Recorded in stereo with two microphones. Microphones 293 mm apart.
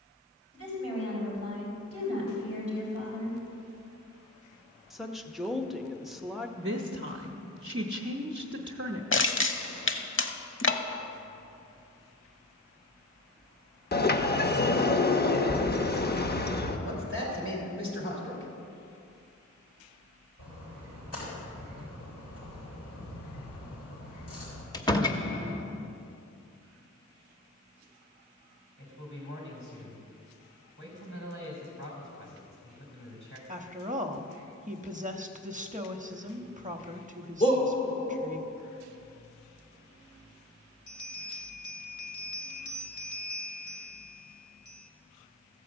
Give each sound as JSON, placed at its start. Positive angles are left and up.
{"t": 0.5, "sound": "a woman speaking", "side_deg": 55, "distance_m": 4.0}
{"t": 4.9, "sound": "a woman speaking", "side_deg": 0, "distance_m": 0.8}
{"t": 6.6, "sound": "a woman speaking", "side_deg": -50, "distance_m": 0.8}
{"t": 9.1, "sound": "crushing", "side_deg": 45, "distance_m": 0.7}
{"t": 13.9, "sound": "a sliding door", "side_deg": 35, "distance_m": 0.7}
{"t": 16.8, "sound": "a man speaking", "side_deg": 45, "distance_m": 2.5}
{"t": 20.4, "sound": "a splash", "side_deg": 55, "distance_m": 4.0}
{"t": 24.7, "sound": "a door slam", "side_deg": 15, "distance_m": 0.9}
{"t": 28.8, "sound": "a man speaking", "side_deg": 40, "distance_m": 3.5}
{"t": 33.5, "sound": "a woman speaking", "side_deg": -25, "distance_m": 0.9}
{"t": 37.4, "sound": "a shout", "side_deg": 40, "distance_m": 3.0}
{"t": 40.9, "sound": "a bell", "side_deg": 75, "distance_m": 1.0}